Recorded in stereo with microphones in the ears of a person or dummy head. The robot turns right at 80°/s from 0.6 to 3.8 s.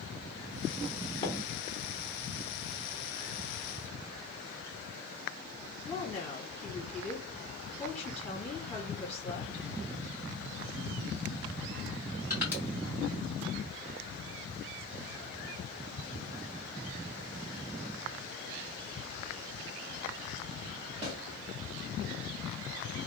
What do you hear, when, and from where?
1.2 s a splash: 30° left (ahead or behind), 0.8 m; by 1.4 s 25° left (ahead or behind), 0.8 m
5.9 s a woman speaking: 5° left (ahead or behind), 1.7 m
12.3 s crushing: 15° right (ahead or behind), 2.5 m
21.0 s a snare drum: 35° right (ahead or behind), 1.8 m